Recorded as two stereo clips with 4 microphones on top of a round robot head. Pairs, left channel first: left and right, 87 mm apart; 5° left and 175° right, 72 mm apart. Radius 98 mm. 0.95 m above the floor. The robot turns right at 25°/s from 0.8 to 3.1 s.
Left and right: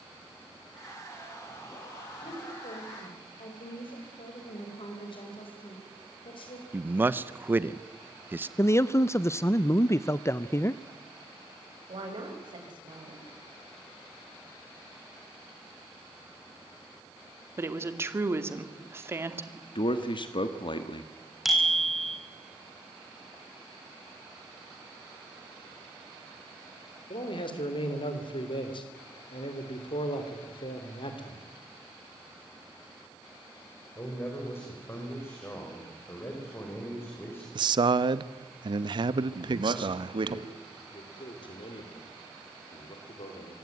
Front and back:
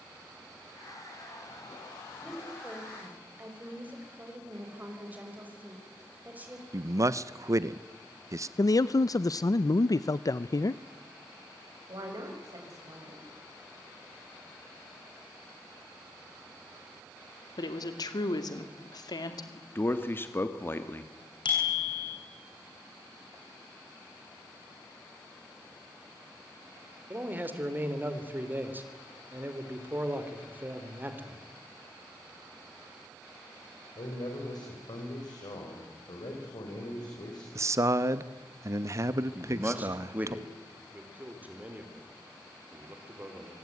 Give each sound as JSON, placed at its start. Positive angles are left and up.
{"t": 2.2, "sound": "a woman speaking", "azimuth_deg": 95, "distance_m": 6.0}
{"t": 6.7, "sound": "a man speaking", "azimuth_deg": -150, "distance_m": 0.8}
{"t": 8.6, "sound": "a man speaking", "azimuth_deg": 35, "distance_m": 0.7}
{"t": 11.9, "sound": "a woman speaking", "azimuth_deg": -125, "distance_m": 6.0}
{"t": 17.6, "sound": "a woman speaking", "azimuth_deg": -25, "distance_m": 2.5}
{"t": 19.8, "sound": "a man speaking", "azimuth_deg": 65, "distance_m": 1.5}
{"t": 21.4, "sound": "a bicycle bell", "azimuth_deg": 0, "distance_m": 8.0}
{"t": 27.1, "sound": "a man speaking", "azimuth_deg": 120, "distance_m": 3.5}
{"t": 34.0, "sound": "a man speaking", "azimuth_deg": 30, "distance_m": 5.5}
{"t": 37.5, "sound": "a man speaking", "azimuth_deg": -125, "distance_m": 1.1}
{"t": 39.4, "sound": "a man speaking", "azimuth_deg": -110, "distance_m": 2.5}
{"t": 40.9, "sound": "a man speaking", "azimuth_deg": 115, "distance_m": 4.0}